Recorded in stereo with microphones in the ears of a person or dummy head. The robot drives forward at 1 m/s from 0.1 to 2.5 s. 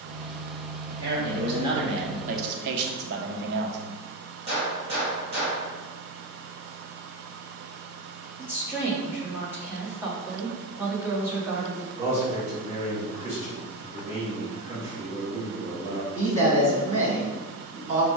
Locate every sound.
0.9 s a man speaking: 15° right (ahead or behind), 2 m; by 3.8 s 55° right (ahead or behind), 0.7 m
4.5 s a gunshot: 30° right (ahead or behind), 1.8 m
8.4 s a woman speaking: 10° right (ahead or behind), 1.1 m
12.0 s a man speaking: 35° right (ahead or behind), 2.0 m
16.1 s a man speaking: 35° right (ahead or behind), 2 m